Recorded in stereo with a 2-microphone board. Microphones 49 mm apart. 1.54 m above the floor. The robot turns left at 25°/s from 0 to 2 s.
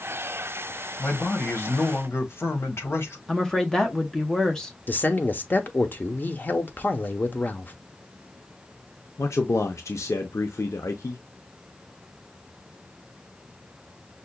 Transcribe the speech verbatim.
My body is no longer firm and terrestrial. I'm afraid that would be worse. Descending a step or two, he held parley with Ralph. Much obliged, he said briefly to Ikey.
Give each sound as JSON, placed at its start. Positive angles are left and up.
{"t": 1.0, "sound": "a man speaking", "side_deg": 40, "distance_m": 1.1}
{"t": 3.3, "sound": "a woman speaking", "side_deg": 15, "distance_m": 0.8}
{"t": 4.9, "sound": "a man speaking", "side_deg": 40, "distance_m": 0.8}
{"t": 9.2, "sound": "a man speaking", "side_deg": 80, "distance_m": 0.6}